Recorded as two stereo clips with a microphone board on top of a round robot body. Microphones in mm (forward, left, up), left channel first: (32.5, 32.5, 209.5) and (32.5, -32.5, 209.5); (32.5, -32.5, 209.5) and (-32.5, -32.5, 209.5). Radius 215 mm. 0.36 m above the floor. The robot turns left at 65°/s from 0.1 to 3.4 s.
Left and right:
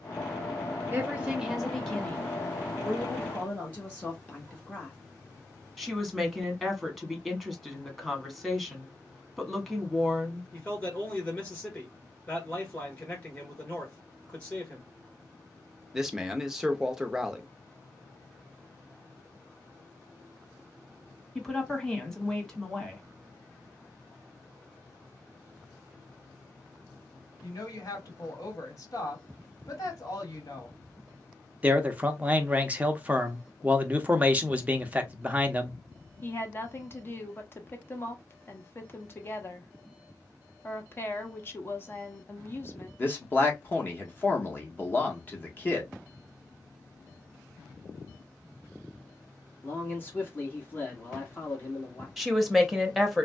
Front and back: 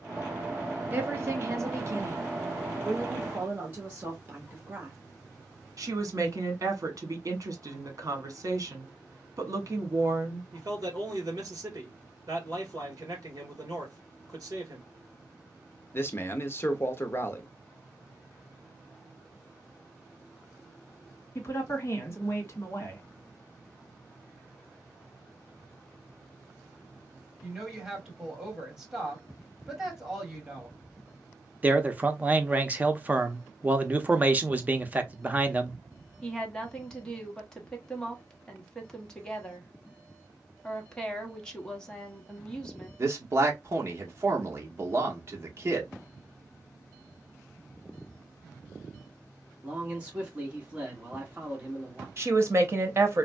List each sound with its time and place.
0.9 s a woman speaking: 130° right, 1.4 m; by 2.3 s 135° left, 1.4 m
2.8 s a woman speaking: straight behind, 1.5 m; by 5.0 s 145° left, 1.5 m
5.8 s a woman speaking: straight behind, 1.3 m
10.5 s a man speaking: 155° left, 2 m
15.9 s a man speaking: 10° right, 0.9 m
21.4 s a woman speaking: 10° left, 1.7 m
27.4 s a woman speaking: 100° left, 1.9 m
31.6 s a man speaking: 135° right, 0.8 m
36.2 s a woman speaking: 70° left, 1.2 m
43.0 s a man speaking: 140° left, 1.1 m
49.6 s a man speaking: 125° left, 1.6 m
52.2 s a woman speaking: 175° right, 1.2 m